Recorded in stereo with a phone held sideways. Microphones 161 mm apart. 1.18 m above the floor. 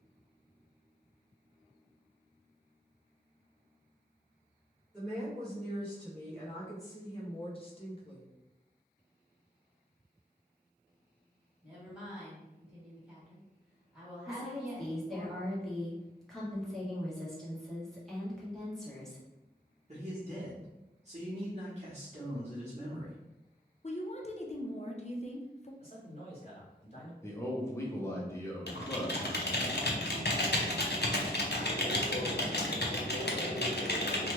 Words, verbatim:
The man was nearest to me, and I could see him more distinctly. Never mind, continued the captain. I will have it yet. These, there are the compensating resistances and condensers. But he is dead, so you need not cast stones at his memory. Will you want anything more, do you think? A sudden noise got up, and Dinah... The old legal idea of a club.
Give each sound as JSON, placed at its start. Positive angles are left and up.
{"t": 4.9, "sound": "a woman speaking", "side_deg": 0, "distance_m": 1.4}
{"t": 11.6, "sound": "a woman speaking", "side_deg": -5, "distance_m": 1.6}
{"t": 14.3, "sound": "a woman speaking", "side_deg": 5, "distance_m": 1.1}
{"t": 19.9, "sound": "a man speaking", "side_deg": -45, "distance_m": 0.9}
{"t": 23.8, "sound": "a woman speaking", "side_deg": 40, "distance_m": 0.5}
{"t": 25.8, "sound": "a man speaking", "side_deg": 40, "distance_m": 1.5}
{"t": 27.2, "sound": "a man speaking", "side_deg": 15, "distance_m": 0.6}
{"t": 28.7, "sound": "typing on a keyboard", "side_deg": 80, "distance_m": 0.5}